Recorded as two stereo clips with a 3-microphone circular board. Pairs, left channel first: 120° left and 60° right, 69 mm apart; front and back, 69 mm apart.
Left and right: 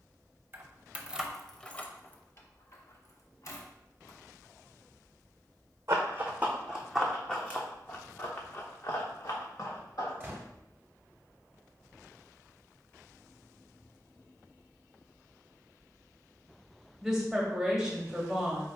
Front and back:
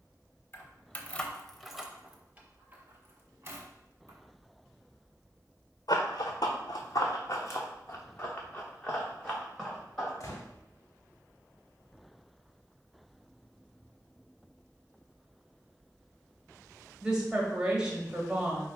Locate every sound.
0.5 s keys jangling: 30° right, 0.8 m; by 4.2 s 135° left, 1.5 m
5.9 s running footsteps: 5° right, 1.1 m; by 10.1 s 85° left, 2 m
10.2 s a gunshot: 5° right, 1.4 m
17.0 s a woman speaking: 130° right, 1.4 m